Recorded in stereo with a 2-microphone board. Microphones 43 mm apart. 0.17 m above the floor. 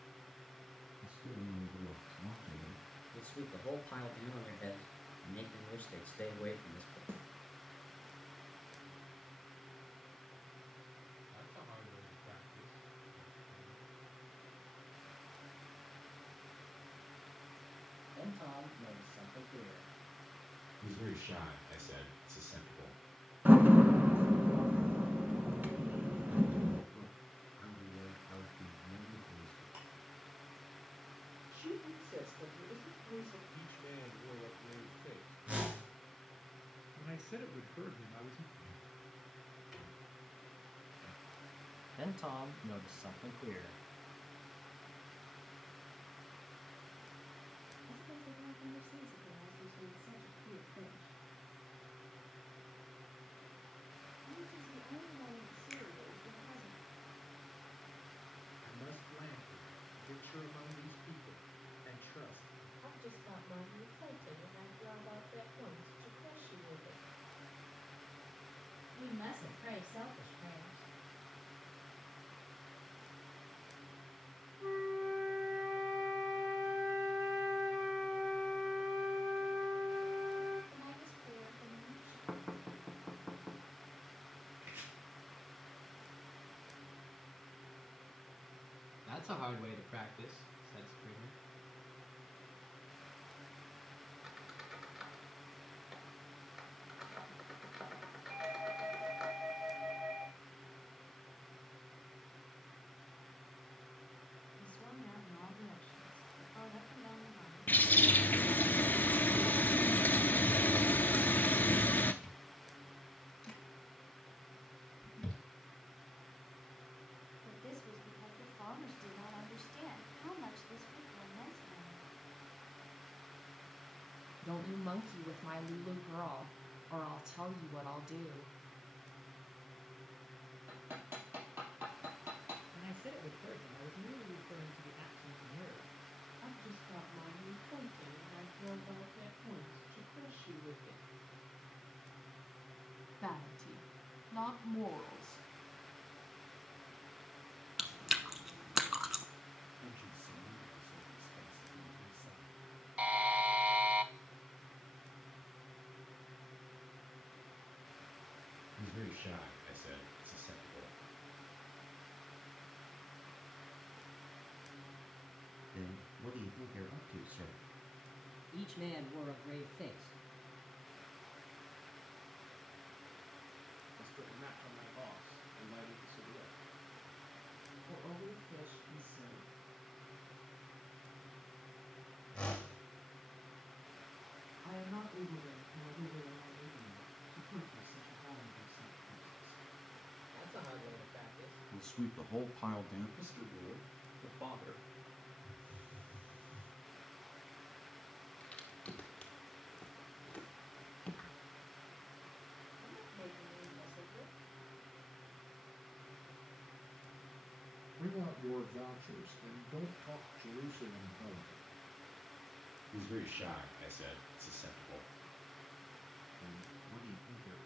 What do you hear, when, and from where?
1.0 s a man speaking: 30° right (ahead or behind), 1.9 m
3.1 s a man speaking: 35° left (ahead or behind), 2 m
7.1 s a snare drum: 70° right (ahead or behind), 2 m
11.3 s a man speaking: 75° right (ahead or behind), 7 m
18.1 s a man speaking: 75° right (ahead or behind), 5.5 m
20.8 s a man speaking: 75° right (ahead or behind), 4.5 m
23.4 s a door slam: 50° right (ahead or behind), 1.1 m
26.9 s a man speaking: 20° left (ahead or behind), 2 m
29.7 s ticking: 75° right (ahead or behind), 4.5 m
31.5 s a woman speaking: 75° right (ahead or behind), 5 m
33.5 s a man speaking: 50° left (ahead or behind), 1.6 m
35.5 s a whoosh: 30° right (ahead or behind), 2.5 m
37.0 s a man speaking: 5° right (ahead or behind), 2.5 m
38.5 s a cupboard door: 10° right (ahead or behind), 3 m
42.0 s a man speaking: 20° right (ahead or behind), 1.1 m
47.9 s a woman speaking: 70° right (ahead or behind), 3 m
54.3 s a woman speaking: 70° right (ahead or behind), 5 m
55.7 s a finger snap: centre (ahead or behind), 1.2 m
58.6 s a man speaking: 55° left (ahead or behind), 1.8 m
62.8 s a woman speaking: 75° right (ahead or behind), 8 m
69.0 s a woman speaking: 80° right, 7 m
74.6 s a flute: 75° right (ahead or behind), 4.5 m
80.7 s a woman speaking: 65° right (ahead or behind), 7 m
82.3 s knocking: 10° right (ahead or behind), 0.9 m
84.6 s chopping: 75° right (ahead or behind), 5 m
89.1 s a man speaking: 20° right (ahead or behind), 1.9 m
94.2 s a squeak: 15° right (ahead or behind), 1.4 m
98.3 s a doorbell: 5° right (ahead or behind), 2 m
104.6 s a woman speaking: 30° left (ahead or behind), 1.7 m
107.7 s a bird: 50° left (ahead or behind), 0.6 m
112.2 s chewing: 5° left (ahead or behind), 3 m
117.5 s a woman speaking: 10° left (ahead or behind), 1.5 m
124.4 s a woman speaking: 15° right (ahead or behind), 1.8 m
130.7 s hammering: 70° right (ahead or behind), 4 m
132.7 s a man speaking: 45° right (ahead or behind), 3.5 m
136.4 s a woman speaking: 75° right (ahead or behind), 5 m
143.2 s a woman speaking: 15° left (ahead or behind), 1.0 m
147.8 s chewing: 10° right (ahead or behind), 0.8 m
149.8 s a man speaking: 70° right (ahead or behind), 3.5 m
153.0 s a buzzer: 35° right (ahead or behind), 0.7 m
158.8 s a man speaking: 50° right (ahead or behind), 3.5 m
165.7 s a man speaking: 40° right (ahead or behind), 2.5 m
168.5 s a man speaking: 10° right (ahead or behind), 1.0 m
174.0 s a man speaking: 45° right (ahead or behind), 2.5 m
177.8 s a woman speaking: 55° right (ahead or behind), 7 m
182.3 s a whoosh: 20° left (ahead or behind), 2 m
184.6 s a woman speaking: 55° right (ahead or behind), 5 m
190.3 s a man speaking: 75° right (ahead or behind), 8 m
191.7 s a man speaking: 10° left (ahead or behind), 1.0 m
193.2 s a man speaking: 65° right (ahead or behind), 3.5 m
195.4 s a hiss: 45° right (ahead or behind), 3 m
198.4 s a crack: 25° left (ahead or behind), 1.9 m
202.8 s a woman speaking: 80° right, 6 m
208.0 s a man speaking: 65° right (ahead or behind), 3 m
212.9 s a man speaking: 70° right (ahead or behind), 3.5 m
216.4 s a man speaking: 40° right (ahead or behind), 1.7 m